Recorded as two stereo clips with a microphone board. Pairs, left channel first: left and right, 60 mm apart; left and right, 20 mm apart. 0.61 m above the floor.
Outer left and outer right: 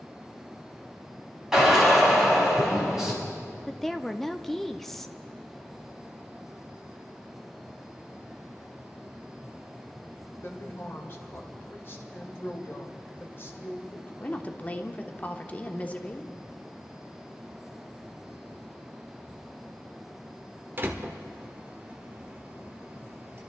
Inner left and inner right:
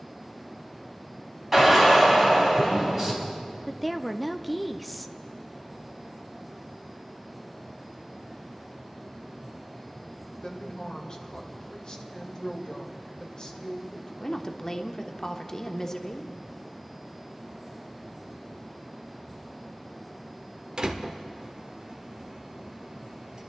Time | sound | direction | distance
1.5 | a drill | 10° right (ahead or behind) | 5 m
3.7 | a woman speaking | 5° left (ahead or behind) | 0.6 m
10.4 | a woman speaking | 40° left (ahead or behind) | 2 m
14.2 | a woman speaking | 25° left (ahead or behind) | 1.1 m
20.8 | a door slam | 40° right (ahead or behind) | 1.2 m